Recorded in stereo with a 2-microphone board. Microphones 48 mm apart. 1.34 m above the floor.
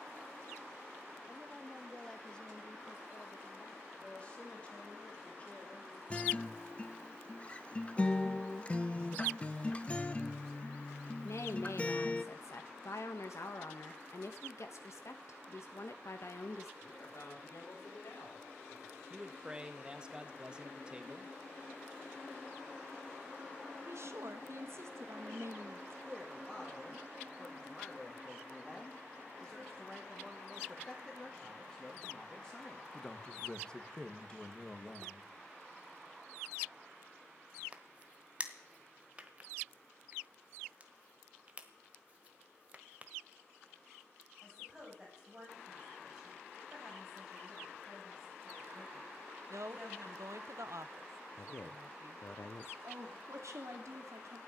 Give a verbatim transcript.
Nay, nay, man, said Set. Thy honor's our honor, and if we get's respect, least won it by thy own discipline. You would pray and ask God's blessing at the table? Sure, he insisted on remaining clear and moderate, according to my way of thinking of that, deserves to rank among the most effective narcotics known to modern science. The doctor's wrist had thinned into a narrow line. I suppose that's one consideration, but having something to do with no, I'm going to the office. Okay, but I was... Oh, what shall I do if I can't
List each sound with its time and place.
1.3 s a woman speaking: 20° right (ahead or behind), 0.9 m; by 3.9 s 65° left (ahead or behind), 1.0 m
4.0 s a woman speaking: 25° left (ahead or behind), 3.5 m
6.1 s a guitar: 25° left (ahead or behind), 0.9 m
11.2 s a woman speaking: 70° left (ahead or behind), 1.6 m
16.8 s a man speaking: 65° left (ahead or behind), 4.5 m
19.1 s a man speaking: 20° right (ahead or behind), 1.4 m
23.8 s a woman speaking: 60° right (ahead or behind), 1.3 m
26.1 s a man speaking: 5° left (ahead or behind), 2.5 m
32.9 s a man speaking: 15° left (ahead or behind), 1.7 m
37.7 s a crack: 25° right (ahead or behind), 1.2 m
44.4 s a woman speaking: 10° right (ahead or behind), 7 m
49.5 s a woman speaking: 75° right (ahead or behind), 0.6 m
51.4 s a man speaking: 55° left (ahead or behind), 0.6 m
52.8 s a woman speaking: 80° right, 3 m